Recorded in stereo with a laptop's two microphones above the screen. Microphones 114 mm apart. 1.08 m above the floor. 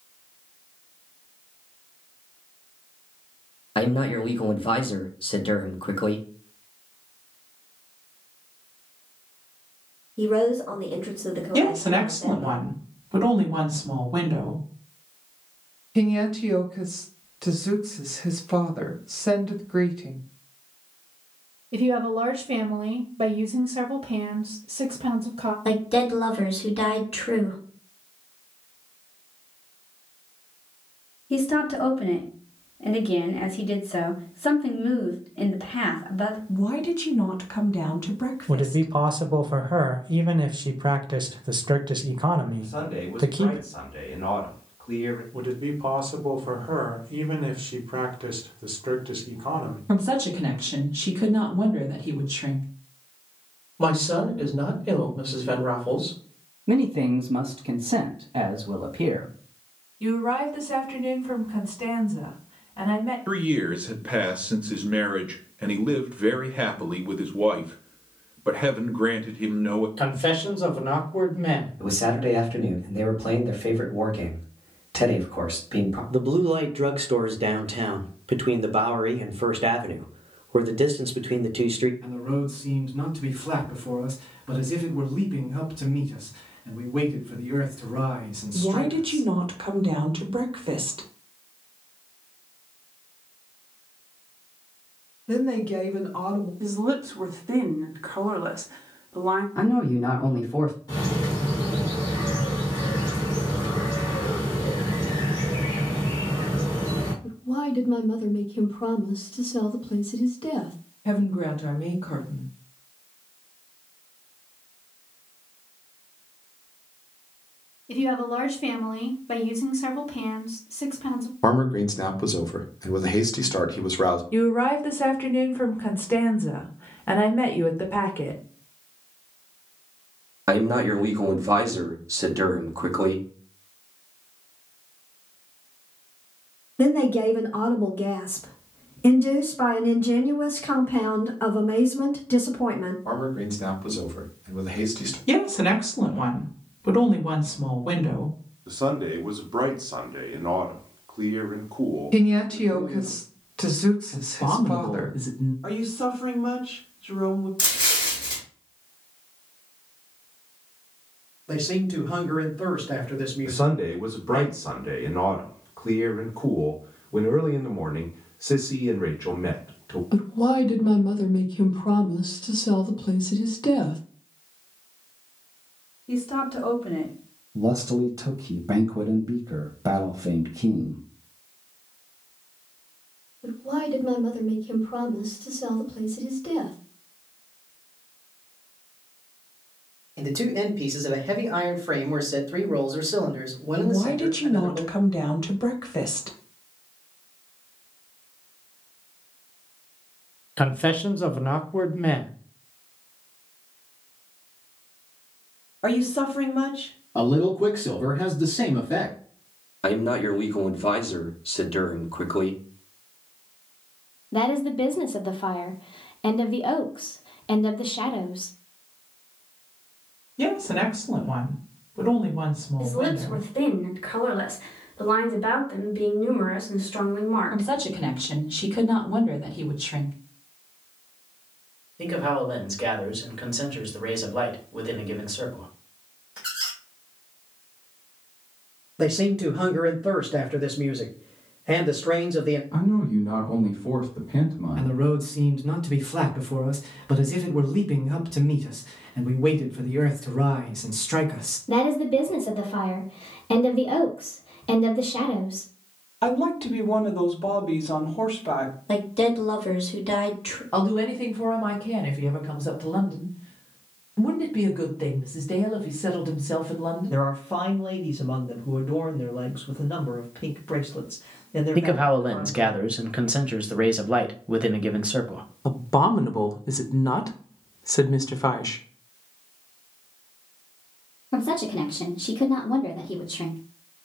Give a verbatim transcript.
I am not your legal advisor, said Durham quickly. He rose on the entrance of the corral. Yes, an excellent one, but only one small window. King Antiochus to Zeuxis, his father, sendeth greeting. If you have a large family, by using several pans, six pounds of coffee. Like dead lovers who died true. He stopped to open it, and again, as he did so, something moved in the path above. Why did she not come down to breakfast? Would it be possible for her, even if she practiced the strictest economy, Sunday was to keep bright Sunday in autumn, clear? Would it be possible for her, even if she practiced the strictest economy? From such a connection, she could not wonder that he would shrink. My son is not ill, Missus Van Raffles. Many things must consent, as will appear. You arrived this afternoon from Constanza, and I met... Three years had passed since his marriage, and he lived very happily with his wife. But heaven granted him no... Confessions of an Awkward Man. It was Saturday afternoon, and they were playing their favorite war game. Teddy, of course, being... The Blue Light drugstore is downtown, between the Bowery and First Avenue, where the distance between the two streets... And the road seemed not to be flat before us, but as if it were leaping up to meet us, and we waited for the earth to rise and strike. Why did you not come down to breakfast? Then they gave an audible... His lips were thin and colorless. The line... I know you not only for... Why did my mother make him promise to sell the place at his death? Heaven grant our May curtain. If you have a large family, by using several pans, six pounds of... Farmer Green's nap was over, and with a hasty start he was roused. You arrived this afternoon from Constanza, and I met you at the packet. I am not your legal advisor, said Durham quickly. Then they gave an audible gasp, induced by an ingenuous compound of amazement, disappointment. Farmer Green's nap was over, and with a hasty start... Yes, an excellent one, but only one small window. The Sunday was a bright Sunday in autumn, clear and cool. King Antiochus to Zeuxis, his father. Is it... Are you suffering much, Jerome? They seem to hunger and thirst after this music. The Sunday was a bright Sunday in autumn, clear and cool, when early in the morning, Sissy and Rachel met. To... But why did my mother make him promise to sell the place at his death? He stopped to open it. Lustily took he banquet and beaker, battle-famed king. But why did my mother make him promise to sell the place at his death? In the two end pieces of a heavy iron frame were set three rolls or cylinders, one in the center. Why did you not another... come down to breakfast? Confessions of an Awkward Man. Are you suffering much? A little quicksilver has the same effect. I am not your legal advisor, said Durham quickly. That is the business of the fire, and of the oaks, and of the shadows. Yes, an excellent one, but only one small His window. Lips were thin and colorless, the lines about them being numerous and strongly marked. From such a connection, she could not wonder that he would shrink. Think of how a lens gathers and concenters the rays of light within a given circle. They seem to hunger and thirst after this music, and the strains of the... I know you not only forced the pantomime... And the road seemed not to be flat before us, but as if it were leaping up to meet us, and we waited for the earth to rise and strike us. That is the business of the fire, and of the oaks, and of the shadows. I'd like to be one of those bobbies on horseback. Like dead lovers who died tr- I'll do anything for him I can if he ever comes up to London. Wouldn't it be a good thing, Missus Dale, if he settled himself in London? There are fine ladies among them who adorn their legs with a number of pink bracelets. And Think of how a lens gathers and concenters the rays of light within a given circle. Abominable, is it not? Said Mister Fyshe. From such a connection, she could not wonder that he would shrink.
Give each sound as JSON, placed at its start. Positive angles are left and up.
{"t": 3.8, "sound": "a man speaking", "side_deg": 55, "distance_m": 0.6}
{"t": 10.2, "sound": "a woman speaking", "side_deg": -15, "distance_m": 1.3}
{"t": 11.5, "sound": "a woman speaking", "side_deg": -35, "distance_m": 1.2}
{"t": 15.9, "sound": "a woman speaking", "side_deg": 0, "distance_m": 0.8}
{"t": 21.7, "sound": "a woman speaking", "side_deg": -65, "distance_m": 0.6}
{"t": 25.6, "sound": "a woman speaking", "side_deg": 65, "distance_m": 1.7}
{"t": 31.3, "sound": "a woman speaking", "side_deg": 65, "distance_m": 1.3}
{"t": 36.5, "sound": "a woman speaking", "side_deg": 30, "distance_m": 1.3}
{"t": 38.5, "sound": "a man speaking", "side_deg": -45, "distance_m": 0.6}
{"t": 42.6, "sound": "a man speaking", "side_deg": 60, "distance_m": 1.8}
{"t": 45.3, "sound": "a man speaking", "side_deg": -50, "distance_m": 0.9}
{"t": 49.9, "sound": "a woman speaking", "side_deg": -25, "distance_m": 1.2}
{"t": 53.8, "sound": "a woman speaking", "side_deg": 0, "distance_m": 1.5}
{"t": 56.7, "sound": "a man speaking", "side_deg": -70, "distance_m": 0.7}
{"t": 60.0, "sound": "a woman speaking", "side_deg": 60, "distance_m": 1.7}
{"t": 63.3, "sound": "a man speaking", "side_deg": -10, "distance_m": 0.7}
{"t": 70.0, "sound": "a man speaking", "side_deg": 55, "distance_m": 1.5}
{"t": 71.8, "sound": "a man speaking", "side_deg": 60, "distance_m": 1.7}
{"t": 76.1, "sound": "a man speaking", "side_deg": -70, "distance_m": 0.6}
{"t": 82.0, "sound": "a man speaking", "side_deg": -5, "distance_m": 1.7}
{"t": 88.5, "sound": "a woman speaking", "side_deg": -55, "distance_m": 0.8}
{"t": 95.3, "sound": "a woman speaking", "side_deg": 10, "distance_m": 1.0}
{"t": 96.6, "sound": "a woman speaking", "side_deg": -25, "distance_m": 0.7}
{"t": 99.5, "sound": "a man speaking", "side_deg": 30, "distance_m": 1.5}
{"t": 100.9, "sound": "a bird", "side_deg": 40, "distance_m": 1.4}
{"t": 107.2, "sound": "a woman speaking", "side_deg": 55, "distance_m": 0.9}
{"t": 111.0, "sound": "a woman speaking", "side_deg": 70, "distance_m": 0.9}
{"t": 117.9, "sound": "a woman speaking", "side_deg": 80, "distance_m": 0.9}
{"t": 121.4, "sound": "a man speaking", "side_deg": 35, "distance_m": 0.7}
{"t": 124.3, "sound": "a woman speaking", "side_deg": 20, "distance_m": 0.7}
{"t": 130.5, "sound": "a man speaking", "side_deg": -30, "distance_m": 0.6}
{"t": 136.8, "sound": "a woman speaking", "side_deg": 20, "distance_m": 0.8}
{"t": 143.1, "sound": "a man speaking", "side_deg": 60, "distance_m": 1.7}
{"t": 145.3, "sound": "a woman speaking", "side_deg": 70, "distance_m": 1.7}
{"t": 148.7, "sound": "a man speaking", "side_deg": -40, "distance_m": 0.7}
{"t": 152.1, "sound": "a woman speaking", "side_deg": 10, "distance_m": 0.8}
{"t": 154.1, "sound": "a woman speaking", "side_deg": 55, "distance_m": 1.0}
{"t": 155.6, "sound": "a woman speaking", "side_deg": 60, "distance_m": 1.6}
{"t": 157.6, "sound": "an explosion", "side_deg": 45, "distance_m": 1.1}
{"t": 161.5, "sound": "a man speaking", "side_deg": 5, "distance_m": 1.3}
{"t": 163.4, "sound": "a man speaking", "side_deg": 35, "distance_m": 1.3}
{"t": 170.1, "sound": "a woman speaking", "side_deg": 45, "distance_m": 0.6}
{"t": 176.1, "sound": "a woman speaking", "side_deg": 60, "distance_m": 1.2}
{"t": 177.6, "sound": "a man speaking", "side_deg": -25, "distance_m": 0.7}
{"t": 183.4, "sound": "a woman speaking", "side_deg": 55, "distance_m": 1.5}
{"t": 190.2, "sound": "a man speaking", "side_deg": -30, "distance_m": 1.0}
{"t": 193.8, "sound": "a woman speaking", "side_deg": 35, "distance_m": 1.2}
{"t": 200.6, "sound": "a man speaking", "side_deg": 15, "distance_m": 0.5}
{"t": 205.8, "sound": "a woman speaking", "side_deg": 65, "distance_m": 1.0}
{"t": 207.2, "sound": "a man speaking", "side_deg": 30, "distance_m": 1.6}
{"t": 209.8, "sound": "a man speaking", "side_deg": 65, "distance_m": 0.8}
{"t": 214.3, "sound": "a woman speaking", "side_deg": 55, "distance_m": 0.6}
{"t": 220.4, "sound": "a woman speaking", "side_deg": 30, "distance_m": 1.4}
{"t": 222.8, "sound": "a woman speaking", "side_deg": 55, "distance_m": 1.7}
{"t": 227.5, "sound": "a woman speaking", "side_deg": 55, "distance_m": 1.7}
{"t": 232.0, "sound": "a man speaking", "side_deg": 0, "distance_m": 1.5}
{"t": 236.4, "sound": "a squeak", "side_deg": -10, "distance_m": 1.1}
{"t": 239.0, "sound": "a man speaking", "side_deg": -5, "distance_m": 0.6}
{"t": 242.7, "sound": "a man speaking", "side_deg": 40, "distance_m": 1.4}
{"t": 244.8, "sound": "a man speaking", "side_deg": 5, "distance_m": 0.8}
{"t": 251.7, "sound": "a woman speaking", "side_deg": 55, "distance_m": 1.2}
{"t": 256.2, "sound": "a woman speaking", "side_deg": 70, "distance_m": 1.1}
{"t": 258.9, "sound": "a woman speaking", "side_deg": 70, "distance_m": 1.3}
{"t": 260.7, "sound": "a woman speaking", "side_deg": 10, "distance_m": 0.7}
{"t": 267.1, "sound": "a man speaking", "side_deg": 20, "distance_m": 0.7}
{"t": 271.8, "sound": "a man speaking", "side_deg": -10, "distance_m": 0.6}
{"t": 275.6, "sound": "a woman speaking", "side_deg": 35, "distance_m": 0.6}
{"t": 281.3, "sound": "a woman speaking", "side_deg": 45, "distance_m": 0.8}